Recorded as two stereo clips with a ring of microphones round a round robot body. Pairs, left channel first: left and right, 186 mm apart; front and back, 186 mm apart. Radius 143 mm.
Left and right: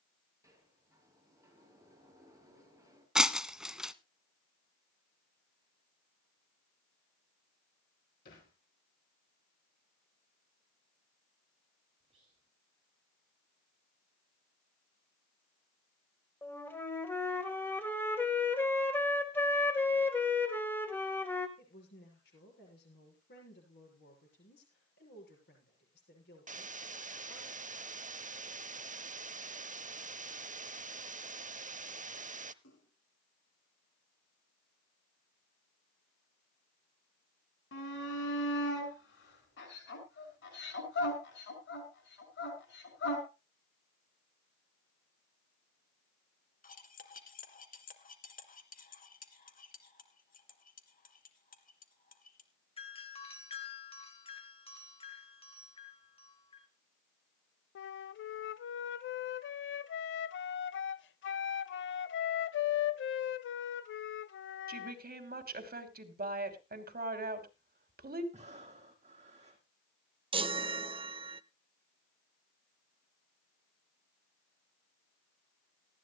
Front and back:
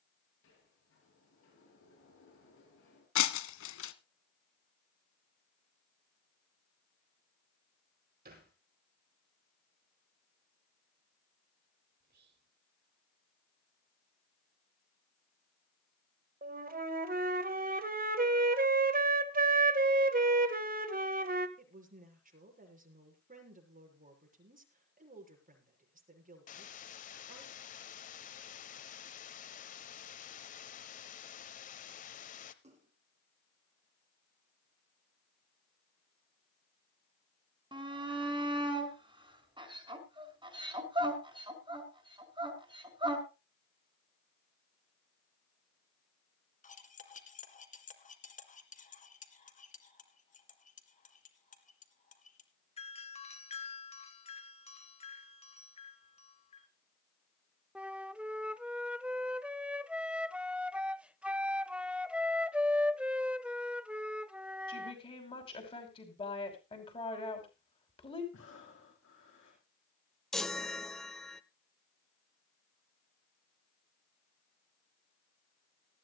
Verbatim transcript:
It was natural that as an old friend of Lord Warburton's, an older friend, that is, than Gilbert, I She became much affected by it, and cried out, "Police!"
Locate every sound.
0.4 s a sliding door: 15° right, 8.5 m
3.1 s breaking glass: 5° right, 0.8 m
8.2 s a thud: 145° left, 5 m
12.0 s whispering: 155° right, 2.5 m
16.4 s a flute: 165° left, 1.5 m
21.6 s a woman speaking: 135° left, 6.5 m
26.5 s a hiss: 45° right, 0.8 m
32.6 s a splash: 125° left, 4 m
37.7 s a shout: 115° left, 5 m
46.6 s cutlery clinking: 45° left, 2.5 m
52.8 s a doorbell: 40° left, 2.5 m
57.8 s a flute: 95° left, 0.7 m
64.7 s a woman speaking: 65° right, 2.5 m
68.3 s breathing: 35° right, 4 m
70.3 s a chime: 85° right, 0.6 m